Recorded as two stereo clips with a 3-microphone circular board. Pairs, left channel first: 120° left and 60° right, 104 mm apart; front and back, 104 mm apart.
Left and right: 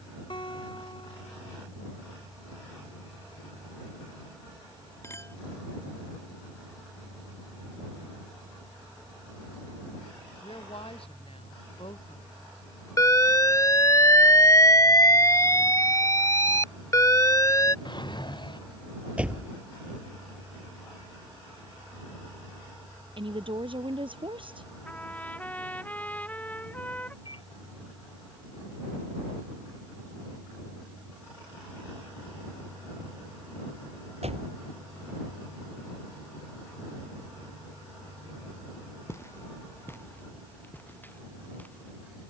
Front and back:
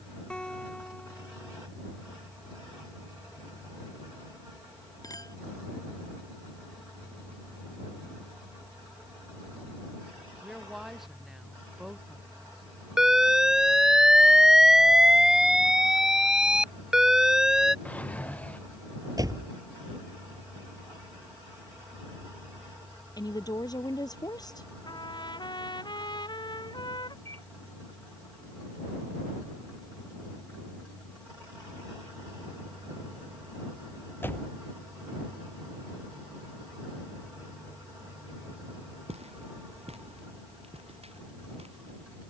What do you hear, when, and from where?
0.3 s a guitar: 80° left
5.0 s a clink: 55° left
10.4 s a woman speaking: 90° left
13.0 s an alarm: 100° left
17.9 s a drawer: 75° left
19.2 s a door slam: 135° right
23.2 s a woman speaking: 40° right
24.9 s a trumpet: 45° left
27.2 s a microwave: 155° left
34.2 s a door slam: 70° right
39.1 s footsteps: 175° right; by 42.3 s 165° right